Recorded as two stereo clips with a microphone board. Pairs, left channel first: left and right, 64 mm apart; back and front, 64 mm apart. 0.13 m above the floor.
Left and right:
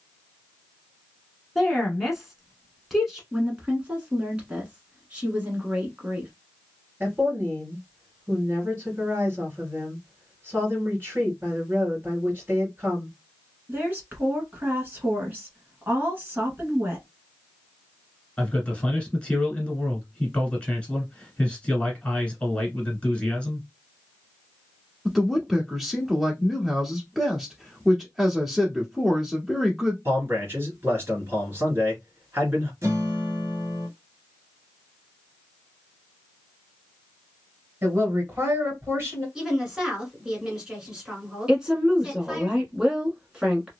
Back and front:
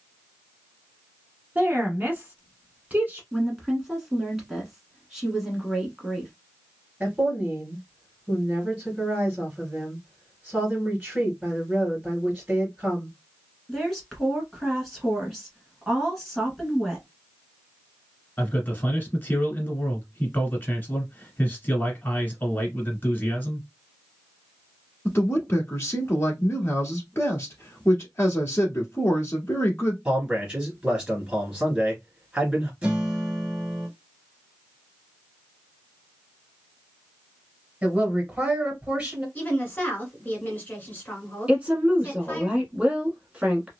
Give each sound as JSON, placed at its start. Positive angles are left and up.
{"t": 1.6, "sound": "a woman speaking", "azimuth_deg": -5, "distance_m": 1.1}
{"t": 3.3, "sound": "a woman speaking", "azimuth_deg": -65, "distance_m": 1.1}
{"t": 7.0, "sound": "a woman speaking", "azimuth_deg": -55, "distance_m": 2.0}
{"t": 13.7, "sound": "a woman speaking", "azimuth_deg": -90, "distance_m": 1.5}
{"t": 18.4, "sound": "a man speaking", "azimuth_deg": 150, "distance_m": 1.4}
{"t": 25.1, "sound": "a man speaking", "azimuth_deg": -175, "distance_m": 1.2}
{"t": 30.1, "sound": "a man speaking", "azimuth_deg": -65, "distance_m": 1.7}
{"t": 32.8, "sound": "a guitar", "azimuth_deg": -65, "distance_m": 1.5}
{"t": 37.8, "sound": "a woman speaking", "azimuth_deg": -50, "distance_m": 2.0}
{"t": 39.4, "sound": "a woman speaking", "azimuth_deg": -160, "distance_m": 1.4}
{"t": 41.5, "sound": "a woman speaking", "azimuth_deg": -30, "distance_m": 1.1}